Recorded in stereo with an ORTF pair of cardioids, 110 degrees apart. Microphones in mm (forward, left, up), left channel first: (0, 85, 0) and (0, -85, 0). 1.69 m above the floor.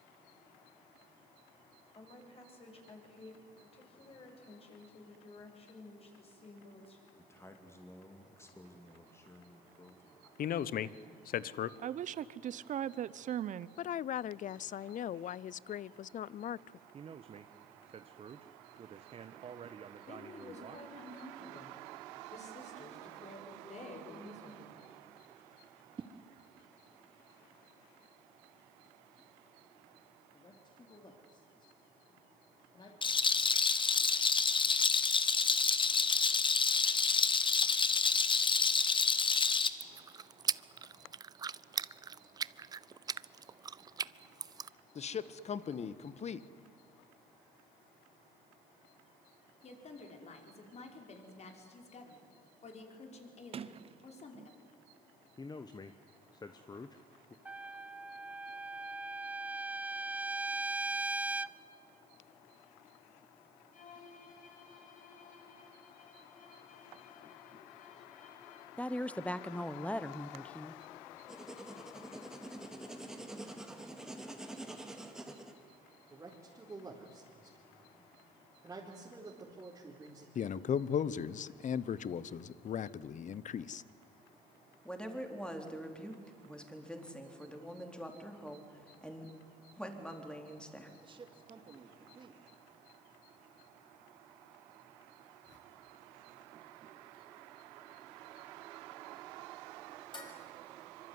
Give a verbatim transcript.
On my passage, I paid particular attention to the direction in which the sea moves. The tide was low, exposing a luxuriant growth. He knows me, said Scroop. I wish I could describe that sermon, but I rather guess I know why his grave was not marked with... He knows me, said Scrooge, with his hand already on the dining room block. His sister's declared The ship's company complete. He had thundered at night as if Mike had been His Majesty's governor, or the encroaching alien, or something of it. He knows me, said Scrooge. That here's the back and whole letter, Mother King. Letters, and I consider that the poetry brings... Piano composers and virtuosos rapidly increase. Whatever it was, the rebuke was convincing, for the woman dropped her hoe and went mumbling instead. Ship's company complete.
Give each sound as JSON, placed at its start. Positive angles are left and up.
{"t": 1.9, "sound": "a woman speaking", "azimuth_deg": 35, "distance_m": 8.0}
{"t": 7.2, "sound": "a man speaking", "azimuth_deg": 15, "distance_m": 2.5}
{"t": 10.4, "sound": "a man speaking", "azimuth_deg": 60, "distance_m": 1.0}
{"t": 11.8, "sound": "a woman speaking", "azimuth_deg": -50, "distance_m": 0.8}
{"t": 13.8, "sound": "a woman speaking", "azimuth_deg": 50, "distance_m": 0.5}
{"t": 16.9, "sound": "a man speaking", "azimuth_deg": -35, "distance_m": 1.2}
{"t": 20.1, "sound": "a woman speaking", "azimuth_deg": 45, "distance_m": 6.5}
{"t": 26.0, "sound": "a whoosh", "azimuth_deg": -30, "distance_m": 1.6}
{"t": 30.3, "sound": "a man speaking", "azimuth_deg": 25, "distance_m": 3.0}
{"t": 33.0, "sound": "a rattle", "azimuth_deg": 30, "distance_m": 1.2}
{"t": 39.8, "sound": "chewing", "azimuth_deg": -25, "distance_m": 0.5}
{"t": 45.0, "sound": "a man speaking", "azimuth_deg": 45, "distance_m": 1.3}
{"t": 49.6, "sound": "a woman speaking", "azimuth_deg": 40, "distance_m": 5.5}
{"t": 53.5, "sound": "a sliding door", "azimuth_deg": -35, "distance_m": 1.0}
{"t": 55.4, "sound": "a man speaking", "azimuth_deg": 25, "distance_m": 1.1}
{"t": 57.5, "sound": "a trumpet", "azimuth_deg": -10, "distance_m": 0.7}
{"t": 63.7, "sound": "a violin", "azimuth_deg": 50, "distance_m": 7.5}
{"t": 68.8, "sound": "a woman speaking", "azimuth_deg": 10, "distance_m": 1.0}
{"t": 71.3, "sound": "writing", "azimuth_deg": -5, "distance_m": 2.5}
{"t": 76.1, "sound": "a man speaking", "azimuth_deg": -15, "distance_m": 4.0}
{"t": 80.3, "sound": "a man speaking", "azimuth_deg": 45, "distance_m": 1.0}
{"t": 84.8, "sound": "a woman speaking", "azimuth_deg": 5, "distance_m": 4.0}
{"t": 91.0, "sound": "a man speaking", "azimuth_deg": -30, "distance_m": 3.0}
{"t": 95.4, "sound": "a whoosh", "azimuth_deg": 45, "distance_m": 8.5}
{"t": 100.1, "sound": "dishes clattering", "azimuth_deg": 25, "distance_m": 7.0}